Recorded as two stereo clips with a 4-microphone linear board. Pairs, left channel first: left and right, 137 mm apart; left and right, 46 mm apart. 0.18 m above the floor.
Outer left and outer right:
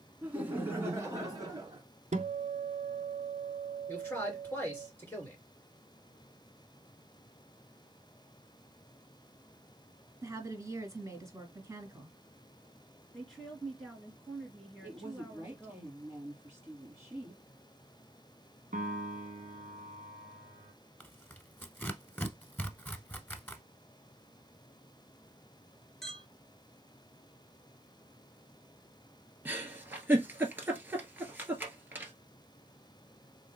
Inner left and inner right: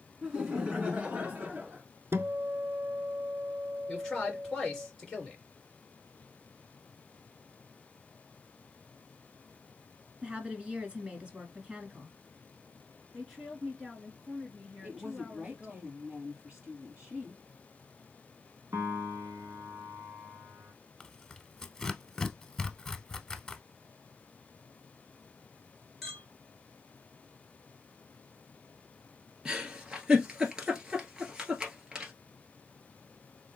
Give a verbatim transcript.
You've tried twice to kill me. The habit of years had made his work mechanical. They trailed me down and cornered me here two hours ago. It wasn't right to hang a man for stealing sheep.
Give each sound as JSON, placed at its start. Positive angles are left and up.
{"t": 0.2, "sound": "laughter", "side_deg": -10, "distance_m": 1.9}
{"t": 2.1, "sound": "a guitar", "side_deg": -65, "distance_m": 0.5}
{"t": 3.9, "sound": "a man speaking", "side_deg": 15, "distance_m": 3.0}
{"t": 10.2, "sound": "a woman speaking", "side_deg": -20, "distance_m": 1.6}
{"t": 13.1, "sound": "a woman speaking", "side_deg": 0, "distance_m": 2.5}
{"t": 14.8, "sound": "a woman speaking", "side_deg": -15, "distance_m": 3.0}
{"t": 18.7, "sound": "a piano", "side_deg": -85, "distance_m": 1.1}
{"t": 21.0, "sound": "tearing paper", "side_deg": 15, "distance_m": 0.8}
{"t": 26.0, "sound": "a clink", "side_deg": 5, "distance_m": 1.9}
{"t": 29.4, "sound": "a giggle", "side_deg": -15, "distance_m": 1.3}